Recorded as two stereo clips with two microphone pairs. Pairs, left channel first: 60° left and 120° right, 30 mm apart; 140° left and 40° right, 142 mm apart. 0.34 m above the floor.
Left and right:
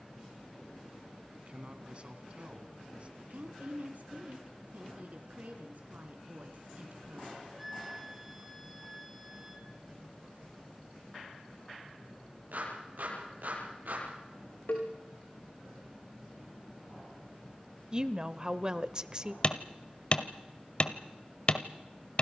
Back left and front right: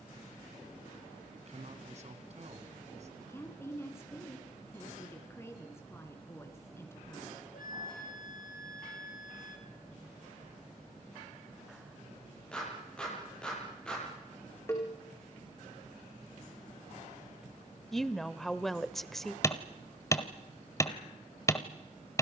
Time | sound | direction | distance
1.3 | a man speaking | 70° right | 2.5 m
3.2 | a woman speaking | 145° right | 4.5 m
7.5 | a flute | 155° left | 3 m
12.5 | a clap | 135° right | 9.5 m
14.7 | a cowbell | 70° left | 5 m
17.9 | a woman speaking | 130° right | 1.1 m
19.4 | hammering | 80° left | 1.4 m